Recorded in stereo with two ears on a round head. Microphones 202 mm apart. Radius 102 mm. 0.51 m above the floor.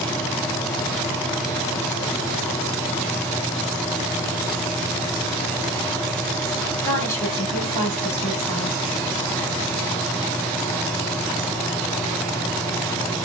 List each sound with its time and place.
6.8 s a woman speaking: 15° left (ahead or behind), 3 m